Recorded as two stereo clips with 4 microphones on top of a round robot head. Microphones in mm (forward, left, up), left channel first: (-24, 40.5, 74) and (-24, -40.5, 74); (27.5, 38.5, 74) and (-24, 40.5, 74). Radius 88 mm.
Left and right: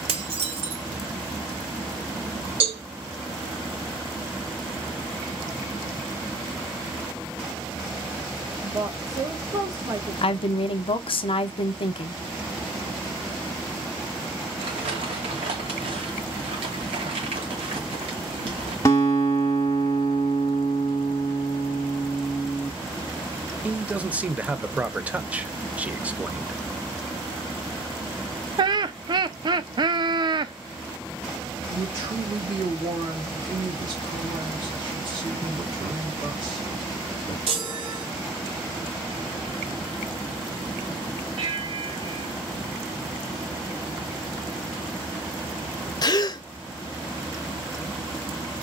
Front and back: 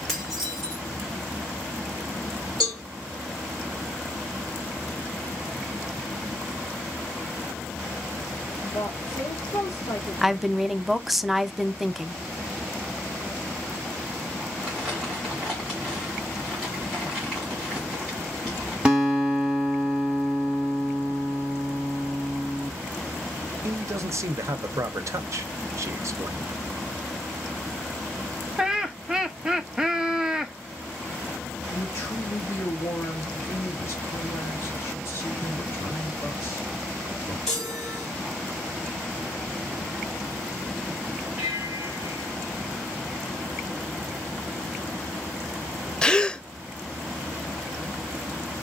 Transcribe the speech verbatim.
I've been reading books and I've been thinking. He doesn't seem to have the proper touch, she explained. Would truly be a warm if any of his programs should see him returning thus.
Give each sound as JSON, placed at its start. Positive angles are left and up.
{"t": 0.1, "sound": "dishes clattering", "azimuth_deg": -90, "distance_m": 1.0}
{"t": 2.6, "sound": "a cowbell", "azimuth_deg": -90, "distance_m": 2.5}
{"t": 8.6, "sound": "a woman speaking", "azimuth_deg": -35, "distance_m": 1.2}
{"t": 10.2, "sound": "a woman speaking", "azimuth_deg": 90, "distance_m": 0.7}
{"t": 14.6, "sound": "crumpling", "azimuth_deg": -95, "distance_m": 1.7}
{"t": 18.9, "sound": "a guitar", "azimuth_deg": 125, "distance_m": 0.7}
{"t": 23.6, "sound": "a man speaking", "azimuth_deg": -165, "distance_m": 0.7}
{"t": 28.6, "sound": "laughter", "azimuth_deg": -105, "distance_m": 0.8}
{"t": 31.7, "sound": "a man speaking", "azimuth_deg": -50, "distance_m": 1.9}
{"t": 37.5, "sound": "a chime", "azimuth_deg": -90, "distance_m": 1.4}
{"t": 41.4, "sound": "a bell", "azimuth_deg": -105, "distance_m": 0.8}
{"t": 46.0, "sound": "a gasp", "azimuth_deg": 70, "distance_m": 0.6}